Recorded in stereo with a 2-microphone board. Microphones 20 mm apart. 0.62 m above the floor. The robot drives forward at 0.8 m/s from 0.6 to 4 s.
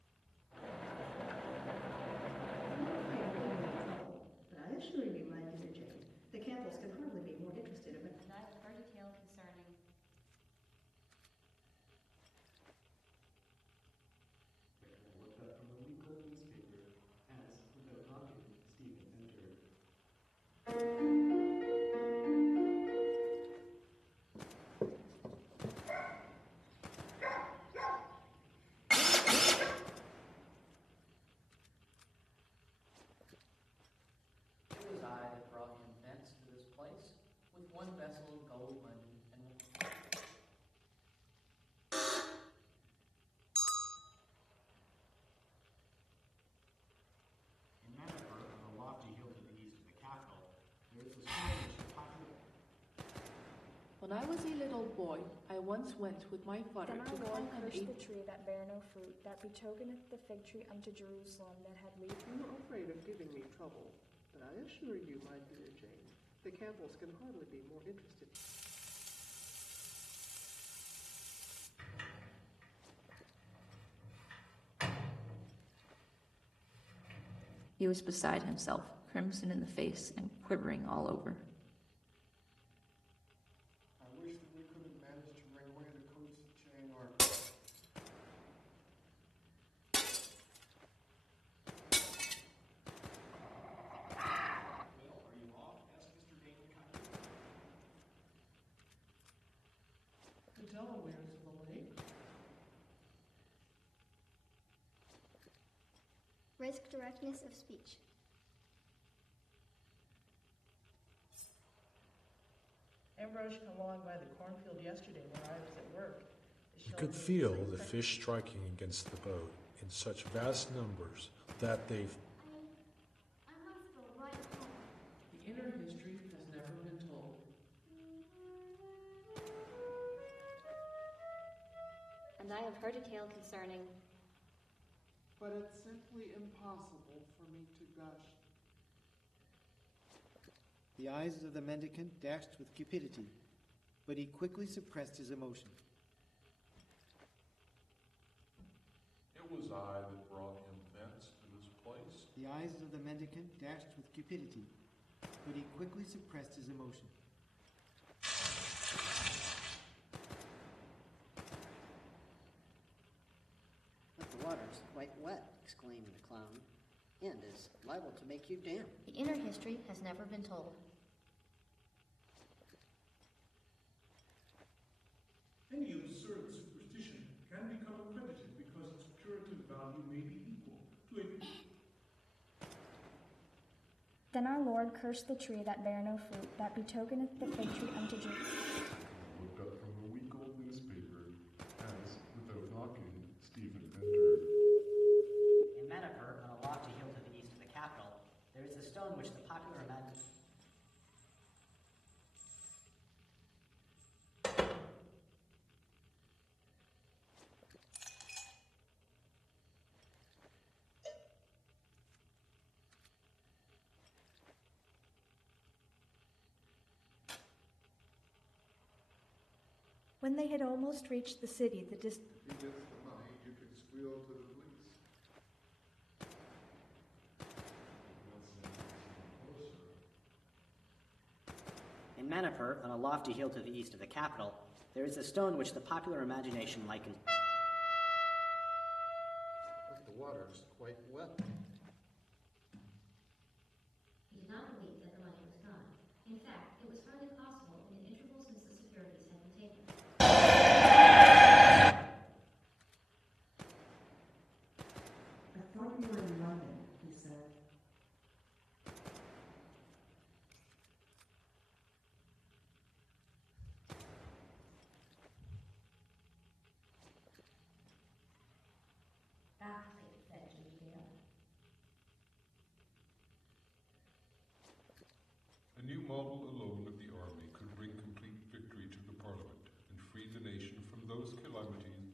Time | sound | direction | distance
2.7 | a woman speaking | 15° left (ahead or behind) | 6.5 m
8.2 | a woman speaking | 20° left (ahead or behind) | 4 m
14.8 | a man speaking | 55° right (ahead or behind) | 6 m
20.7 | a piano | 75° left (ahead or behind) | 3.5 m
24.4 | running footsteps | 65° right (ahead or behind) | 1.5 m
25.9 | a dog barking | 85° left | 3 m
28.9 | a drill | 25° left (ahead or behind) | 2 m
34.7 | a man speaking | 35° right (ahead or behind) | 4 m
39.6 | crushing | 75° right (ahead or behind) | 2.5 m
41.9 | a buzzer | 20° right (ahead or behind) | 0.6 m
43.5 | a bell | 40° left (ahead or behind) | 1.0 m
47.8 | a man speaking | 80° right | 5.5 m
51.3 | breathing | 45° right (ahead or behind) | 1.8 m
54.0 | a woman speaking | 30° right (ahead or behind) | 1.5 m
56.9 | a woman speaking | 30° right (ahead or behind) | 0.8 m
62.3 | a woman speaking | 50° right (ahead or behind) | 1.3 m
68.3 | frying | 25° right (ahead or behind) | 1.1 m
71.8 | a sliding door | 75° right (ahead or behind) | 0.9 m
77.8 | a woman speaking | 10° right (ahead or behind) | 0.7 m
84.0 | a man speaking | 35° left (ahead or behind) | 3.5 m
87.2 | breaking glass | 25° left (ahead or behind) | 0.8 m
93.3 | a bird | 30° right (ahead or behind) | 0.7 m
95.0 | a man speaking | 45° right (ahead or behind) | 6 m
100.6 | a woman speaking | 35° right (ahead or behind) | 5 m
106.6 | a woman speaking | 20° right (ahead or behind) | 0.9 m
111.3 | cutlery clinking | 70° right (ahead or behind) | 1.8 m
113.2 | a woman speaking | 70° left (ahead or behind) | 2.5 m
116.9 | a man speaking | centre (ahead or behind) | 0.6 m
122.4 | a woman speaking | 15° right (ahead or behind) | 5.5 m
125.3 | a woman speaking | 25° left (ahead or behind) | 9 m
127.9 | a flute | 85° right | 9 m
132.4 | a woman speaking | 55° right (ahead or behind) | 1.6 m
135.4 | a woman speaking | 20° left (ahead or behind) | 1.7 m
141.0 | a man speaking | 10° left (ahead or behind) | 0.6 m
146.7 | a whoosh | 40° left (ahead or behind) | 2.5 m
149.3 | a man speaking | centre (ahead or behind) | 3.5 m
152.4 | a man speaking | 20° right (ahead or behind) | 1.2 m
158.2 | crumpling | 35° right (ahead or behind) | 2.5 m
164.2 | a man speaking | 30° left (ahead or behind) | 1.1 m
169.1 | a woman speaking | 20° left (ahead or behind) | 1.1 m
175.7 | a man speaking | 35° right (ahead or behind) | 9 m
181.4 | whispering | 20° left (ahead or behind) | 0.8 m
184.3 | a woman speaking | centre (ahead or behind) | 0.7 m
187.4 | a toilet flushing | 85° right | 7 m
188.9 | a man speaking | 45° left (ahead or behind) | 3 m
194.0 | an alarm | 25° left (ahead or behind) | 0.8 m
195.8 | a man speaking | 50° left (ahead or behind) | 3.5 m
200.1 | dishes clattering | 70° right (ahead or behind) | 9.5 m
204.4 | a door slam | 20° right (ahead or behind) | 1.3 m
207.9 | a clink | 15° right (ahead or behind) | 1.9 m
211.1 | a cowbell | 5° right (ahead or behind) | 1.4 m
217.3 | tearing paper | 15° left (ahead or behind) | 1.0 m
220.2 | a woman speaking | 10° right (ahead or behind) | 0.8 m
222.3 | a man speaking | 35° left (ahead or behind) | 7.5 m
228.1 | a man speaking | 70° right (ahead or behind) | 9.5 m
232.2 | a man speaking | 15° right (ahead or behind) | 0.9 m
237.3 | a trumpet | 60° left (ahead or behind) | 1.2 m
239.9 | a man speaking | 45° left (ahead or behind) | 1.8 m
241.4 | a thud | 5° right (ahead or behind) | 4 m
244.3 | a woman speaking | 75° right (ahead or behind) | 9.5 m
250.2 | a shout | 15° left (ahead or behind) | 0.7 m
255.5 | a woman speaking | 85° right | 7 m
260.5 | a finger snap | 75° right (ahead or behind) | 8 m
263.6 | footsteps | 55° left (ahead or behind) | 1.0 m
269.6 | a woman speaking | 75° right (ahead or behind) | 4.5 m
275.8 | a man speaking | 35° left (ahead or behind) | 2.5 m